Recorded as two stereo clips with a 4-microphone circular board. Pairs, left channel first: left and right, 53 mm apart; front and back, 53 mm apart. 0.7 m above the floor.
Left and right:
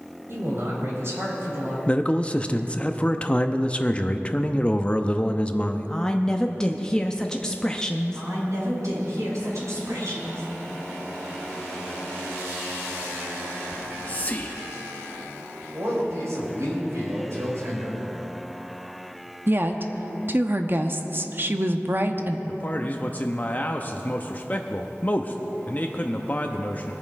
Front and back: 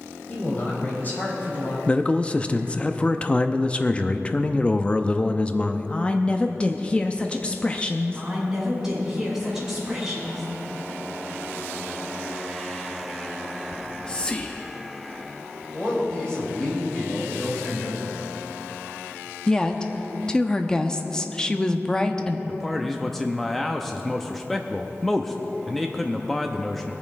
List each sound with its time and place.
0.3 s a man speaking: 55° right, 3 m
1.9 s a man speaking: 45° left, 0.6 m
5.9 s a woman speaking: 30° left, 0.6 m
8.1 s a woman speaking: 95° right, 4.5 m
13.7 s whispering: 55° left, 0.5 m
15.7 s a man speaking: 70° right, 3.5 m
19.5 s a woman speaking: 70° right, 0.8 m
22.5 s a man speaking: 80° left, 0.6 m